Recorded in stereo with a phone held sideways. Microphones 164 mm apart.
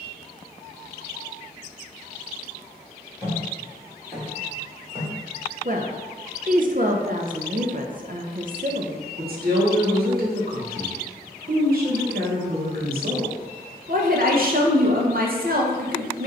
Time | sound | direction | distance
3.2 | footsteps | 20° left (ahead or behind) | 1.8 m
5.7 | a woman speaking | 55° right (ahead or behind) | 0.5 m
9.2 | a woman speaking | 65° right (ahead or behind) | 1.0 m
13.9 | a woman speaking | 60° right (ahead or behind) | 0.8 m